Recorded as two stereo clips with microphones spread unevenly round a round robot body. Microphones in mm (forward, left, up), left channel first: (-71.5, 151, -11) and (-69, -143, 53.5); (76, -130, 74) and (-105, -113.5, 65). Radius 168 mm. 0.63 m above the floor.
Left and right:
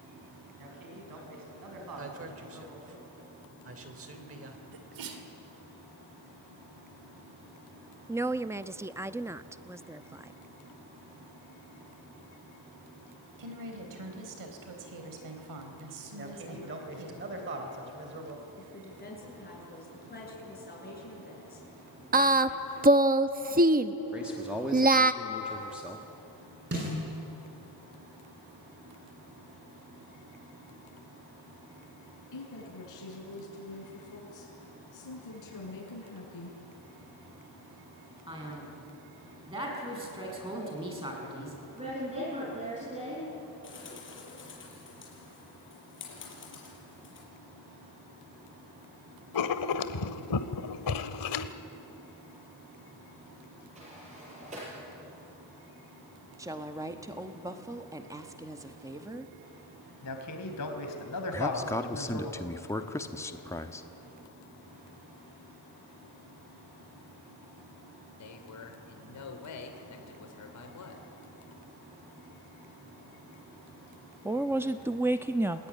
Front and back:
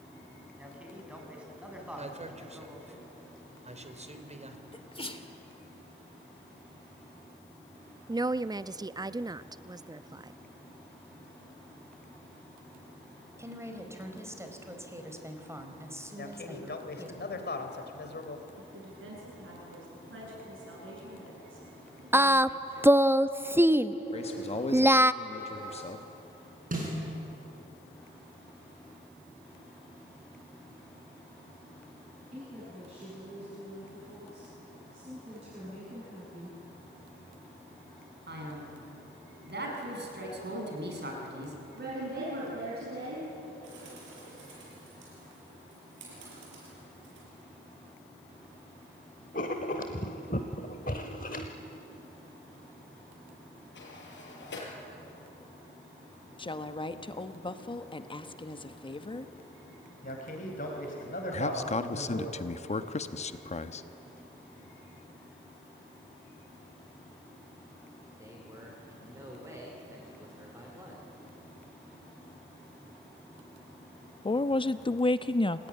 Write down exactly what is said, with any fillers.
Now, Katie, don't waste another thought. Hydrate yourself. I shall soon be up. No, Your Majesty, I do not, was the reply. Kinraid had turned his steps towards Hadersbank Farm as soon now, as Katie, they don't waste another thought on such miserable. The defense of the house was the pledge for the salvation of the Apotheme. Grace was always La nature herself. Strikes home to me, Socrates. Reckon they weren't there today. Shall I write to Old Buffalo and ask it as a favor? Now, Katie, don't waste another. Perhaps God will send it to me for a Christmas surprise. Or was it the waking up?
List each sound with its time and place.
0.6 s a man speaking: 100° right, 6.5 m
2.0 s a man speaking: 135° right, 3 m
4.7 s a sneeze: 65° right, 3 m
8.1 s a woman speaking: 170° left, 0.6 m
13.4 s a woman speaking: 110° right, 4.5 m
16.1 s a man speaking: 30° right, 3 m
18.6 s a woman speaking: 150° left, 8.5 m
22.1 s singing: 135° right, 0.7 m
24.1 s a man speaking: 15° left, 1.3 m
26.7 s a snare drum: 145° right, 10 m
32.3 s a woman speaking: 105° left, 8.5 m
38.3 s a man speaking: 165° right, 7 m
41.8 s a woman speaking: 155° right, 6.5 m
43.6 s a bird: 140° left, 6 m
49.3 s writing: 60° left, 0.9 m
53.8 s a sliding door: 20° right, 5.5 m
56.4 s a woman speaking: 5° left, 1.2 m
60.0 s a man speaking: 55° left, 3.5 m
61.3 s a man speaking: 30° left, 0.9 m
68.2 s a man speaking: 100° left, 2.5 m
74.2 s a woman speaking: 10° left, 0.6 m